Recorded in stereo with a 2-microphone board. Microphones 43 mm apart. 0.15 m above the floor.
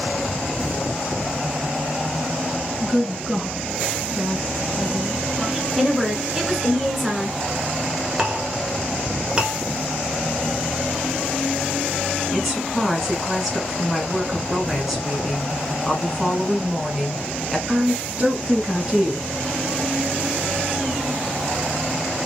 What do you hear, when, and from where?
2.8 s a woman speaking: 15° right (ahead or behind), 1.9 m
5.8 s a woman speaking: 5° right (ahead or behind), 1.4 m
8.2 s a clink: 20° right (ahead or behind), 1.2 m
12.3 s a woman speaking: 5° right (ahead or behind), 1.5 m
17.7 s a woman speaking: 25° right (ahead or behind), 1.1 m